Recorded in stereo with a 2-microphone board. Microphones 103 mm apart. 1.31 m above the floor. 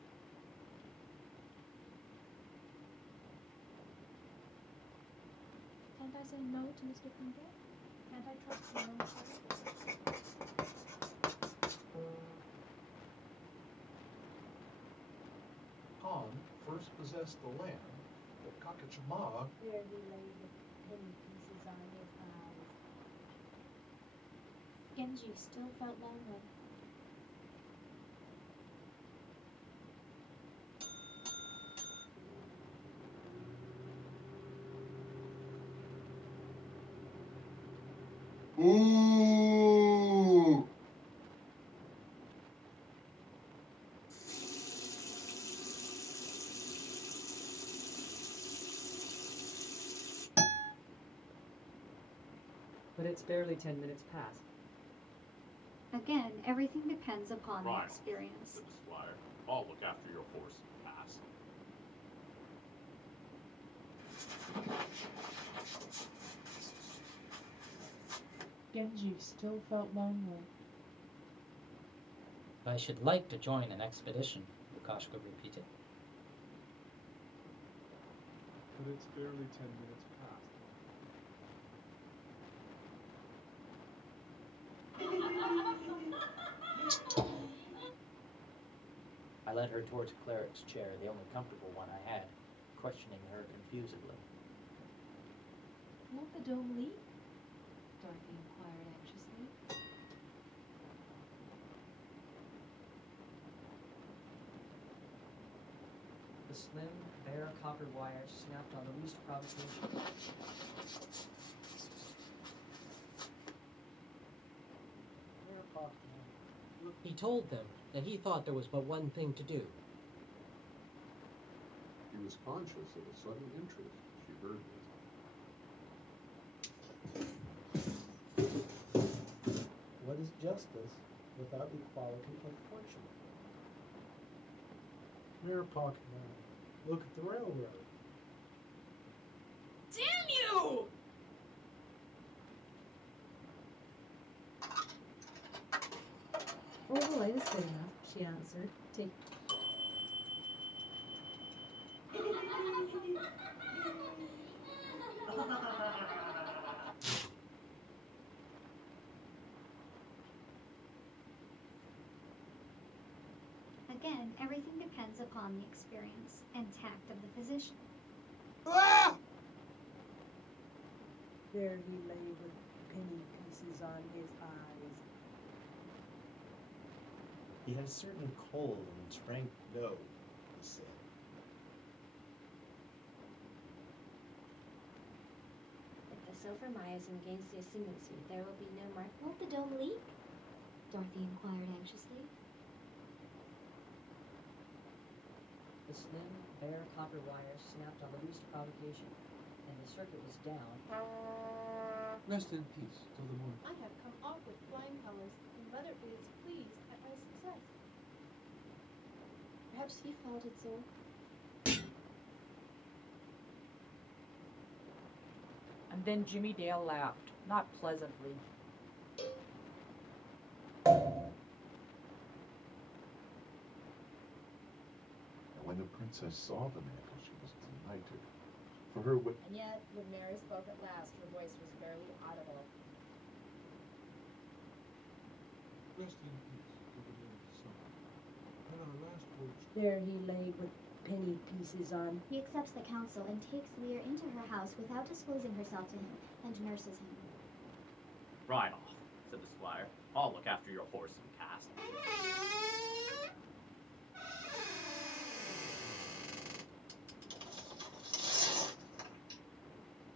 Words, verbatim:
Can't I say no to Mister Crinkle? Can't I trust your own soul? Han first possessed the land that Kakachama... Where he laid the penny pieces on his eyes. Genji still felt lonely. Ooh. But it's barely ten minutes past. Again, everything depends upon Rhino, the experience. The Squire. I'll look after your horse. Pass. Genji still felt lonely. I should like to join an expedition, Lukashka repeated. But it's barely ten minutes past. I led her towards Cleric's chair, the only comfortable one I had, questioning her confusedly. Won't the dome leak? Dorothy inquired anxiously. The slim, bare copper wire snapped on the least provocation. He told them that he thought there was but one thing to do. He was conscious of a sudden interest as she heard this. What is justice without equality of fortune? Mayor Pokemon, look at the railroad. Damn you! Oh, the light is good enough, she answered. Take. Again, everything depends upon the experience and tact of the physician. Ah! There he lay with penny pieces on his eyes. He had a certain cold and trank no, he said. If the sulfurmycin gains the ascendancy, there will be no mark. Won't the dome leak? Dorothy inquired anxiously. The slim, bare copper wire snapped on the least provocation, and the circuit was down. Rest in peace till the morning. I have come off with flying colors, and Mother is pleased at my success. Perhaps he felt it so. And then Jimmy Dale laughed, not pleasantly. When the princess saw the mantle, she was delighted. For her, what... And yet, when Mary spoke at last, her voice was barely audible. Rest in peace, over there in the sun. When our last words... There he lay with penny pieces on. He accepts the counsel and takes Lear into her house without disclosing herself to him, and nurses him. Ride off, said the squire. I'll look after your horse and cast.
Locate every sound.
6.0 s a woman speaking: 35° left (ahead or behind), 0.6 m; by 9.5 s 5° left (ahead or behind), 1.7 m
8.5 s writing: 25° left (ahead or behind), 0.5 m
11.9 s a piano: 20° right (ahead or behind), 0.8 m
16.0 s a man speaking: 5° left (ahead or behind), 1.5 m
19.6 s a woman speaking: 30° right (ahead or behind), 1.3 m
25.0 s a woman speaking: 60° left (ahead or behind), 0.8 m
30.8 s a buzzer: 65° right (ahead or behind), 1.1 m
32.1 s a microwave: 5° right (ahead or behind), 1.5 m
38.6 s a shout: 20° right (ahead or behind), 1.4 m
44.1 s a running tap: 30° left (ahead or behind), 0.5 m
50.4 s a guitar: 25° right (ahead or behind), 1.1 m
53.0 s a man speaking: 20° left (ahead or behind), 0.5 m
55.9 s a woman speaking: 20° right (ahead or behind), 0.6 m
57.6 s a man speaking: 65° left (ahead or behind), 0.9 m
64.0 s a squeak: 40° right (ahead or behind), 1.7 m
68.7 s a woman speaking: 45° right (ahead or behind), 0.6 m
72.7 s a man speaking: 65° right (ahead or behind), 0.7 m
78.8 s a man speaking: 45° right (ahead or behind), 1.4 m
84.9 s laughter: 70° left (ahead or behind), 1.2 m
86.9 s a gunshot: 60° right (ahead or behind), 0.9 m
89.5 s a man speaking: 65° left (ahead or behind), 0.8 m
96.1 s a woman speaking: 5° left (ahead or behind), 1.6 m
99.7 s a bell: 35° left (ahead or behind), 0.9 m
106.5 s a man speaking: 5° left (ahead or behind), 1.7 m
109.4 s a squeak: 45° left (ahead or behind), 0.5 m
115.4 s a man speaking: 70° left (ahead or behind), 0.8 m
117.0 s a man speaking: 55° right (ahead or behind), 0.6 m
122.1 s a man speaking: 35° right (ahead or behind), 0.8 m
126.6 s footsteps: 15° left (ahead or behind), 1.6 m; by 129.7 s 35° right (ahead or behind), 1.8 m
130.0 s a man speaking: 20° right (ahead or behind), 0.8 m
135.4 s a man speaking: 85° left, 0.9 m
139.9 s a shout: 5° left (ahead or behind), 1.5 m
144.6 s a dropped coin: 30° left (ahead or behind), 1.1 m
146.9 s a woman speaking: 30° left (ahead or behind), 0.5 m
149.2 s a chime: 50° left (ahead or behind), 0.8 m
152.1 s laughter: 55° right (ahead or behind), 1.5 m
157.0 s tearing paper: 5° right (ahead or behind), 0.7 m
163.9 s a woman speaking: 20° left (ahead or behind), 0.9 m
168.7 s a scream: 30° left (ahead or behind), 0.5 m
171.5 s a woman speaking: 30° left (ahead or behind), 0.5 m
177.7 s a man speaking: 65° left (ahead or behind), 0.8 m
179.6 s a man speaking: 80° left, 1.0 m
186.1 s a woman speaking: 5° left (ahead or behind), 1.3 m
189.2 s a woman speaking: 60° right (ahead or behind), 0.7 m
195.9 s a man speaking: 60° left (ahead or behind), 1.0 m
200.9 s a trumpet: 15° right (ahead or behind), 0.8 m
202.3 s a man speaking: 50° right (ahead or behind), 0.8 m
203.6 s a woman speaking: 55° right (ahead or behind), 1.2 m
209.7 s a woman speaking: 55° right (ahead or behind), 0.9 m
211.7 s a clunk: 10° right (ahead or behind), 0.9 m
215.9 s a woman speaking: 15° left (ahead or behind), 0.6 m
219.2 s a cowbell: 65° left (ahead or behind), 0.6 m
220.8 s a pop: 35° right (ahead or behind), 0.6 m
225.6 s a man speaking: 55° right (ahead or behind), 1.1 m
229.4 s a woman speaking: 55° right (ahead or behind), 1.4 m
235.9 s a man speaking: 55° right (ahead or behind), 1.3 m
239.8 s a woman speaking: 40° left (ahead or behind), 0.6 m
242.3 s a woman speaking: 20° right (ahead or behind), 0.9 m
248.5 s a man speaking: 20° left (ahead or behind), 0.8 m
251.8 s a squeak: 20° right (ahead or behind), 1.2 m
257.3 s tearing paper: 50° right (ahead or behind), 1.1 m